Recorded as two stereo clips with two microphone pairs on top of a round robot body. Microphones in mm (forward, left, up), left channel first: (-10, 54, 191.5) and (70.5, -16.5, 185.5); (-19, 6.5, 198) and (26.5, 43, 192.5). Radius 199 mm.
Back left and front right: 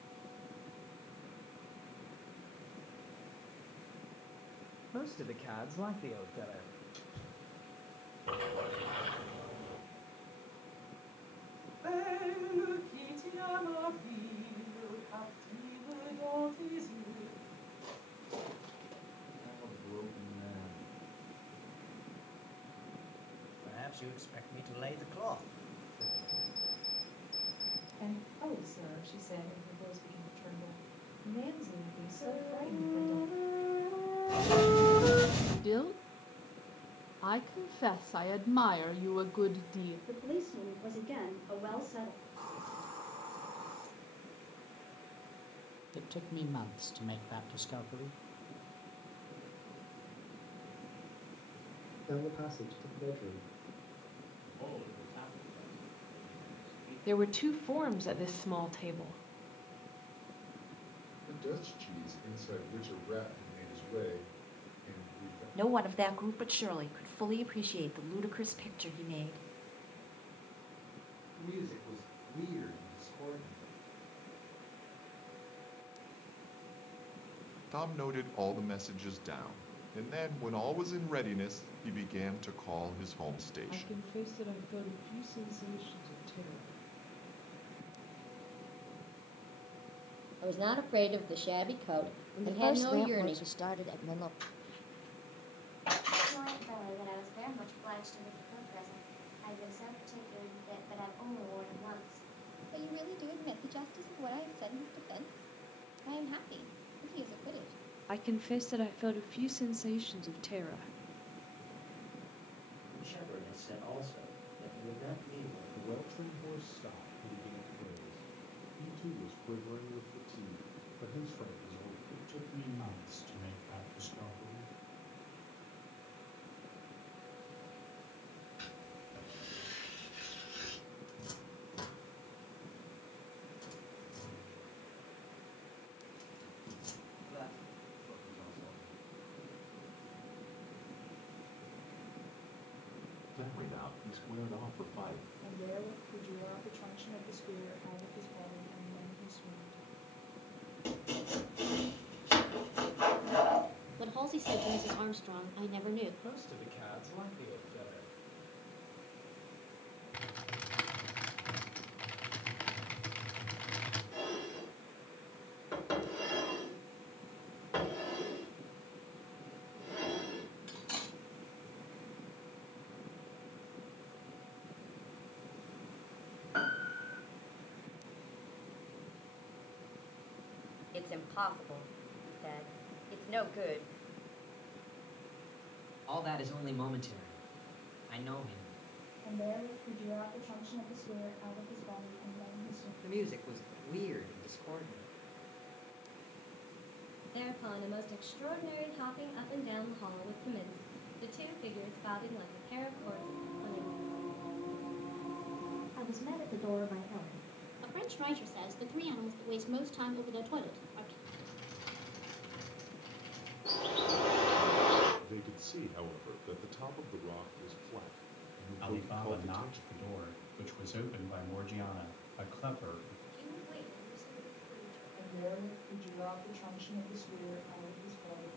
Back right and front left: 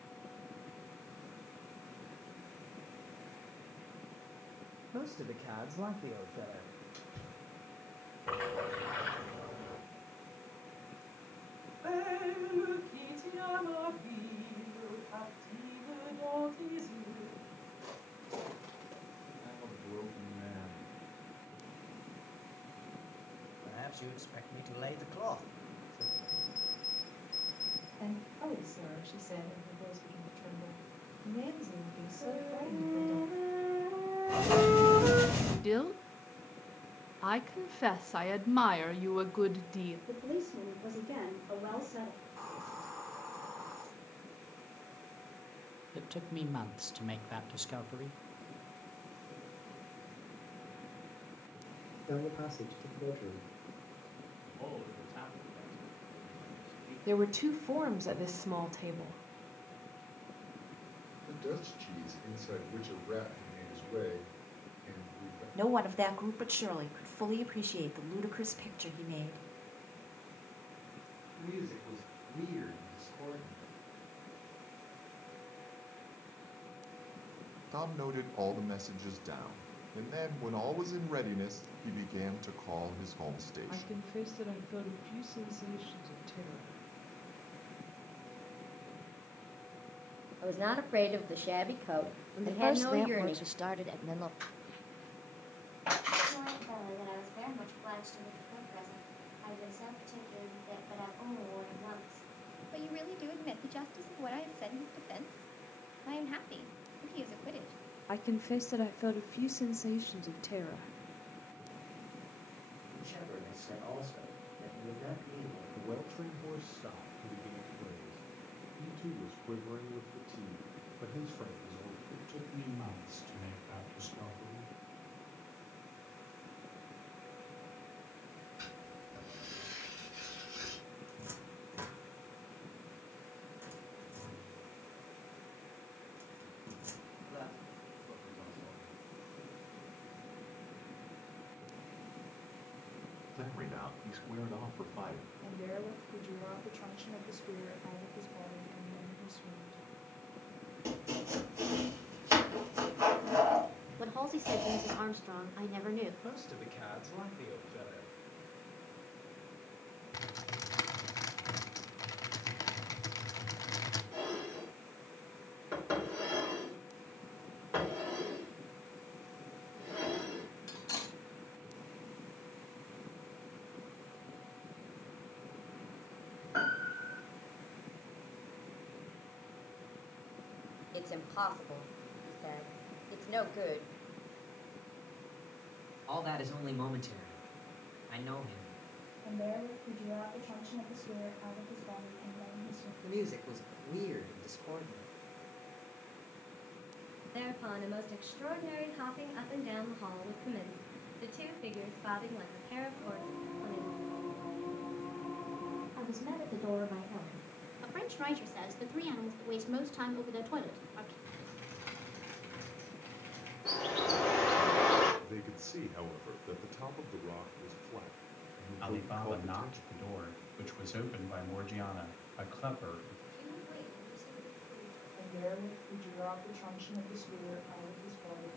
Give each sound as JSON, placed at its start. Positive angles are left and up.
{"t": 4.9, "sound": "a man speaking", "azimuth_deg": 55, "distance_m": 0.6}
{"t": 6.9, "sound": "a splash", "azimuth_deg": 90, "distance_m": 4.5}
{"t": 8.3, "sound": "a splash", "azimuth_deg": -35, "distance_m": 0.7}
{"t": 11.8, "sound": "dripping", "azimuth_deg": 15, "distance_m": 1.0}
{"t": 17.8, "sound": "footsteps", "azimuth_deg": 10, "distance_m": 1.6}
{"t": 19.4, "sound": "a man speaking", "azimuth_deg": 110, "distance_m": 4.0}
{"t": 23.6, "sound": "a man speaking", "azimuth_deg": -160, "distance_m": 1.2}
{"t": 26.0, "sound": "an alarm clock", "azimuth_deg": -175, "distance_m": 0.7}
{"t": 28.0, "sound": "a woman speaking", "azimuth_deg": 85, "distance_m": 5.5}
{"t": 32.2, "sound": "a flute", "azimuth_deg": 85, "distance_m": 1.0}
{"t": 34.3, "sound": "writing", "azimuth_deg": 95, "distance_m": 3.5}
{"t": 35.6, "sound": "a woman speaking", "azimuth_deg": 130, "distance_m": 0.6}
{"t": 40.1, "sound": "a woman speaking", "azimuth_deg": 40, "distance_m": 2.0}
{"t": 42.2, "sound": "a hiss", "azimuth_deg": 0, "distance_m": 0.9}
{"t": 45.9, "sound": "a man speaking", "azimuth_deg": 110, "distance_m": 0.8}
{"t": 52.1, "sound": "a man speaking", "azimuth_deg": -165, "distance_m": 1.0}
{"t": 54.4, "sound": "a man speaking", "azimuth_deg": 115, "distance_m": 3.0}
{"t": 57.1, "sound": "a woman speaking", "azimuth_deg": 60, "distance_m": 1.0}
{"t": 61.3, "sound": "a man speaking", "azimuth_deg": 90, "distance_m": 5.5}
{"t": 65.5, "sound": "a woman speaking", "azimuth_deg": 25, "distance_m": 0.9}
{"t": 71.4, "sound": "a woman speaking", "azimuth_deg": 110, "distance_m": 3.5}
{"t": 77.7, "sound": "a man speaking", "azimuth_deg": 45, "distance_m": 0.6}
{"t": 83.7, "sound": "a woman speaking", "azimuth_deg": 115, "distance_m": 1.5}
{"t": 90.4, "sound": "a woman speaking", "azimuth_deg": -10, "distance_m": 0.6}
{"t": 92.4, "sound": "a woman speaking", "azimuth_deg": 100, "distance_m": 0.5}
{"t": 94.4, "sound": "crushing", "azimuth_deg": 105, "distance_m": 5.0}
{"t": 96.3, "sound": "a woman speaking", "azimuth_deg": 80, "distance_m": 4.0}
{"t": 102.7, "sound": "a woman speaking", "azimuth_deg": -70, "distance_m": 0.8}
{"t": 108.1, "sound": "a woman speaking", "azimuth_deg": -120, "distance_m": 0.5}
{"t": 112.9, "sound": "a man speaking", "azimuth_deg": 75, "distance_m": 4.0}
{"t": 115.8, "sound": "a man speaking", "azimuth_deg": 105, "distance_m": 0.8}
{"t": 122.1, "sound": "a man speaking", "azimuth_deg": 80, "distance_m": 4.0}
{"t": 128.6, "sound": "writing", "azimuth_deg": 75, "distance_m": 4.5}
{"t": 131.1, "sound": "a cupboard door", "azimuth_deg": 90, "distance_m": 0.8}
{"t": 137.2, "sound": "a man speaking", "azimuth_deg": 85, "distance_m": 3.0}
{"t": 143.3, "sound": "a man speaking", "azimuth_deg": 110, "distance_m": 1.9}
{"t": 145.4, "sound": "a woman speaking", "azimuth_deg": 115, "distance_m": 1.4}
{"t": 150.8, "sound": "chopping", "azimuth_deg": 70, "distance_m": 2.5}
{"t": 154.0, "sound": "a woman speaking", "azimuth_deg": -15, "distance_m": 0.8}
{"t": 156.2, "sound": "a man speaking", "azimuth_deg": 115, "distance_m": 2.5}
{"t": 160.1, "sound": "typing on a keyboard", "azimuth_deg": -145, "distance_m": 0.5}
{"t": 164.1, "sound": "dishes clattering", "azimuth_deg": 80, "distance_m": 4.0}
{"t": 170.7, "sound": "cutlery clinking", "azimuth_deg": -140, "distance_m": 0.9}
{"t": 176.5, "sound": "a piano", "azimuth_deg": 15, "distance_m": 0.7}
{"t": 180.9, "sound": "a woman speaking", "azimuth_deg": -145, "distance_m": 1.1}
{"t": 186.1, "sound": "a man speaking", "azimuth_deg": 55, "distance_m": 3.0}
{"t": 189.2, "sound": "a woman speaking", "azimuth_deg": 80, "distance_m": 1.9}
{"t": 193.0, "sound": "a woman speaking", "azimuth_deg": 60, "distance_m": 1.5}
{"t": 197.3, "sound": "a woman speaking", "azimuth_deg": 100, "distance_m": 1.9}
{"t": 202.9, "sound": "singing", "azimuth_deg": 120, "distance_m": 2.5}
{"t": 206.0, "sound": "a woman speaking", "azimuth_deg": 70, "distance_m": 1.7}
{"t": 207.8, "sound": "a woman speaking", "azimuth_deg": -15, "distance_m": 1.0}
{"t": 211.2, "sound": "typing on a keyboard", "azimuth_deg": 90, "distance_m": 1.8}
{"t": 213.7, "sound": "a bird", "azimuth_deg": 130, "distance_m": 0.8}
{"t": 215.2, "sound": "a man speaking", "azimuth_deg": -5, "distance_m": 0.9}
{"t": 218.8, "sound": "a man speaking", "azimuth_deg": 140, "distance_m": 1.8}
{"t": 223.2, "sound": "a woman speaking", "azimuth_deg": 45, "distance_m": 2.5}
{"t": 225.2, "sound": "a woman speaking", "azimuth_deg": 90, "distance_m": 5.5}